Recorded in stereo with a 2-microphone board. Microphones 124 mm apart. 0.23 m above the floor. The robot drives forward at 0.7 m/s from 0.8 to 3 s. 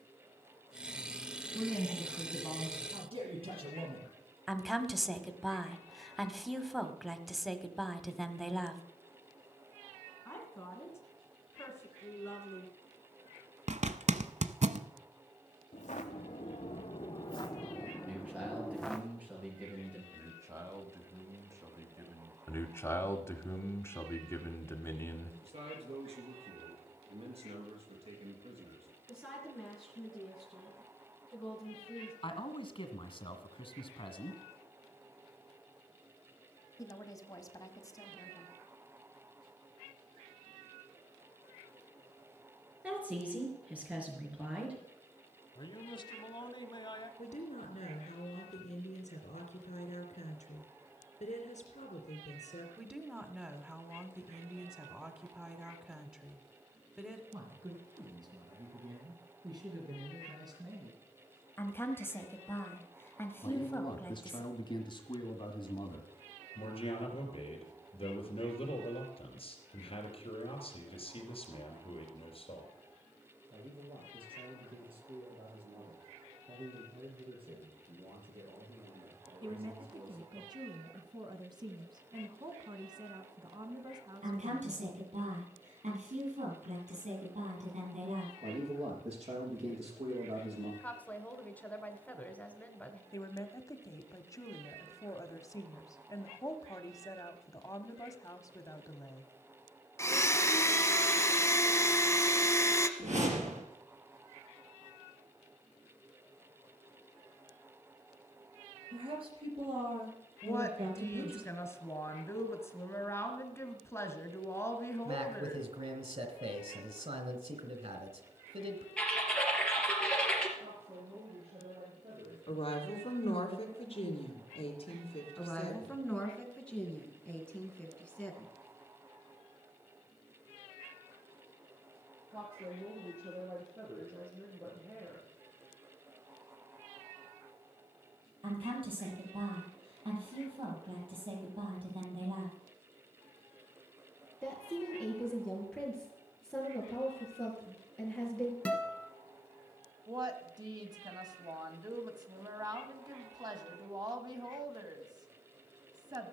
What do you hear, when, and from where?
1.6 s a woman speaking: 10° left (ahead or behind), 2.0 m
2.9 s a man speaking: 50° right (ahead or behind), 5.5 m
4.5 s a woman speaking: centre (ahead or behind), 1.0 m
10.2 s a woman speaking: 20° left (ahead or behind), 2 m
13.7 s a zipper: 65° right (ahead or behind), 0.7 m
15.7 s footsteps: 75° left (ahead or behind), 1.7 m; by 19.0 s centre (ahead or behind), 1.5 m
18.0 s a man speaking: 10° right (ahead or behind), 5 m
20.1 s a man speaking: 25° right (ahead or behind), 1.7 m
22.5 s a man speaking: 25° left (ahead or behind), 1.0 m
25.4 s a man speaking: 55° right (ahead or behind), 4 m
29.1 s a woman speaking: 5° right (ahead or behind), 3.5 m
32.2 s a man speaking: 50° left (ahead or behind), 1.8 m
36.8 s a woman speaking: 30° left (ahead or behind), 1.6 m
42.8 s a woman speaking: 10° right (ahead or behind), 4.5 m
45.5 s a man speaking: 40° left (ahead or behind), 1.3 m
47.2 s a woman speaking: 70° left (ahead or behind), 3 m
52.8 s a woman speaking: 10° right (ahead or behind), 1.1 m
57.3 s a man speaking: 30° right (ahead or behind), 2.5 m
61.6 s a woman speaking: 20° left (ahead or behind), 1.2 m
63.4 s a man speaking: 40° left (ahead or behind), 1.6 m
66.5 s a man speaking: 50° left (ahead or behind), 3.5 m
73.5 s a man speaking: 45° right (ahead or behind), 5.5 m
79.4 s a woman speaking: 35° right (ahead or behind), 1.8 m
84.2 s a woman speaking: 75° right (ahead or behind), 7 m
88.4 s a man speaking: 55° right (ahead or behind), 6.5 m
90.8 s a woman speaking: 15° left (ahead or behind), 1.1 m
93.1 s a woman speaking: 25° left (ahead or behind), 1.1 m
100.0 s a blender: 25° left (ahead or behind), 0.9 m
103.0 s a whoosh: 65° right (ahead or behind), 3 m
108.9 s a woman speaking: 45° right (ahead or behind), 3.5 m
110.4 s a woman speaking: 20° left (ahead or behind), 1.8 m
115.0 s a man speaking: 55° right (ahead or behind), 2.5 m
119.0 s typing on a keyboard: 10° left (ahead or behind), 3.5 m
120.6 s a woman speaking: 55° right (ahead or behind), 6.5 m
122.5 s a woman speaking: 50° left (ahead or behind), 3 m
125.4 s a woman speaking: 10° left (ahead or behind), 2.5 m
132.3 s a woman speaking: 20° right (ahead or behind), 4 m
138.4 s a woman speaking: 40° right (ahead or behind), 6.5 m
144.4 s a woman speaking: 10° left (ahead or behind), 5.5 m
148.7 s a guitar: 10° left (ahead or behind), 1.9 m
150.1 s a woman speaking: 30° right (ahead or behind), 1.8 m